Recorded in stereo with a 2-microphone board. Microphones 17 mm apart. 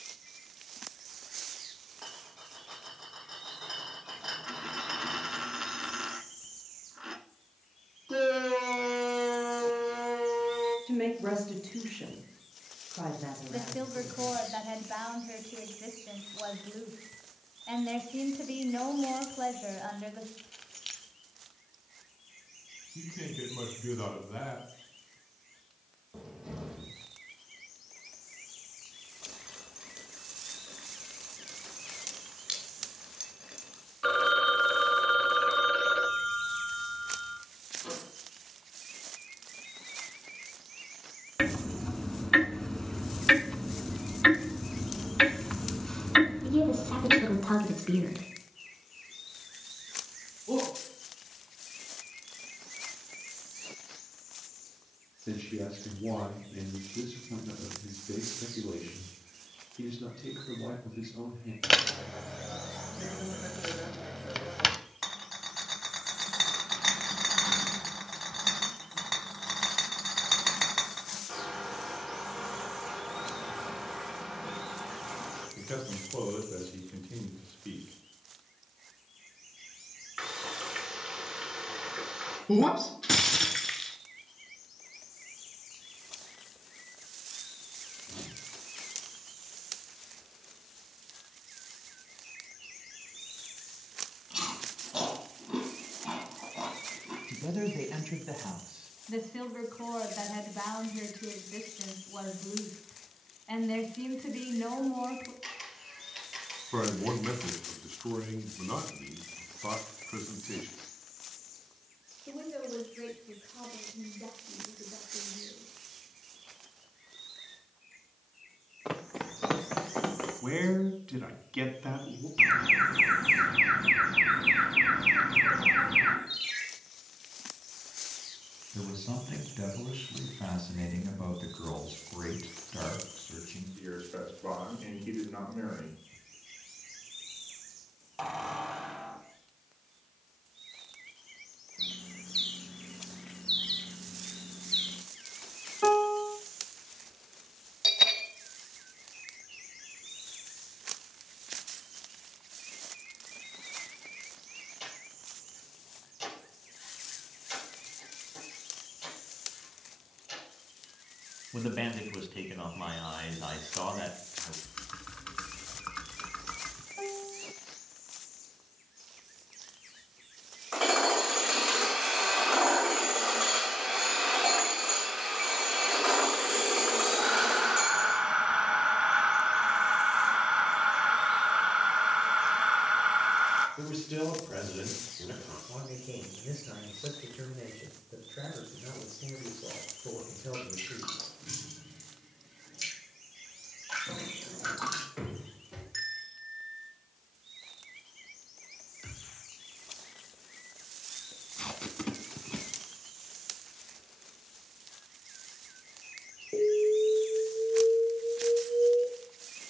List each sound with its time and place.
2.0 s a rattle: 10° right (ahead or behind), 5.5 m
4.5 s a dropped coin: 25° right (ahead or behind), 0.7 m
8.1 s a shout: 10° right (ahead or behind), 2.5 m
10.9 s a woman speaking: 5° left (ahead or behind), 4.5 m
13.5 s a woman speaking: 20° right (ahead or behind), 1.1 m
20.4 s keys jangling: 15° left (ahead or behind), 0.8 m
22.9 s a man speaking: 45° left (ahead or behind), 2 m
26.1 s a cupboard door: 30° right (ahead or behind), 2.5 m
29.2 s dripping: 40° right (ahead or behind), 3 m
34.0 s a phone ringing: 25° left (ahead or behind), 0.6 m
37.8 s a microwave: 20° left (ahead or behind), 5 m
41.4 s ticking: 25° left (ahead or behind), 0.7 m
46.4 s a woman speaking: 40° left (ahead or behind), 2.5 m
50.5 s a shout: 5° right (ahead or behind), 6.5 m
55.3 s a man speaking: 20° left (ahead or behind), 4 m
61.6 s dishes clattering: 10° left (ahead or behind), 0.8 m
65.0 s a rattle: 5° left (ahead or behind), 1.4 m
71.3 s crushing: 10° right (ahead or behind), 6 m
75.6 s a man speaking: centre (ahead or behind), 4.5 m
80.2 s frying: 35° right (ahead or behind), 3.5 m
82.5 s breaking glass: 25° left (ahead or behind), 1.3 m
88.1 s a whoosh: 65° left (ahead or behind), 2.5 m
94.3 s chewing: 30° right (ahead or behind), 6.5 m
97.3 s a man speaking: 40° right (ahead or behind), 1.2 m
99.1 s a woman speaking: 45° left (ahead or behind), 2 m
105.4 s a camera shutter: centre (ahead or behind), 2.5 m
106.7 s a man speaking: 40° right (ahead or behind), 1.4 m
112.3 s a woman speaking: 15° left (ahead or behind), 5 m
118.8 s running footsteps: 10° right (ahead or behind), 1.0 m; by 120.3 s 30° left (ahead or behind), 1.8 m
120.4 s a man speaking: 45° right (ahead or behind), 1.9 m
122.4 s an alarm: 20° right (ahead or behind), 3 m
126.3 s a ringtone: 30° right (ahead or behind), 3.5 m
128.7 s a man speaking: 40° left (ahead or behind), 2 m
133.8 s a man speaking: 5° left (ahead or behind), 5 m
136.1 s a squeak: 5° right (ahead or behind), 3 m
141.8 s a bird: 70° left (ahead or behind), 1.0 m
145.8 s a piano: 55° left (ahead or behind), 1.2 m
147.8 s a bell: 35° right (ahead or behind), 0.9 m
154.8 s breathing: 5° left (ahead or behind), 6 m
161.5 s a man speaking: 20° left (ahead or behind), 1.3 m
164.6 s typing on a keyboard: 60° left (ahead or behind), 0.7 m
167.0 s a piano: 25° left (ahead or behind), 1.2 m
170.7 s hammering: 25° right (ahead or behind), 6.5 m
177.2 s breathing: 60° right (ahead or behind), 1.1 m
183.8 s a man speaking: 35° left (ahead or behind), 5.5 m
185.7 s a man speaking: centre (ahead or behind), 3.5 m
190.5 s dripping: 5° left (ahead or behind), 4.5 m
194.1 s footsteps: 15° right (ahead or behind), 5.5 m; by 195.8 s 5° right (ahead or behind), 5 m
195.9 s a bell: 5° right (ahead or behind), 7 m
199.0 s a gunshot: 35° left (ahead or behind), 3 m
201.3 s tape being pulled: 50° left (ahead or behind), 0.9 m
206.5 s an alarm: centre (ahead or behind), 4.5 m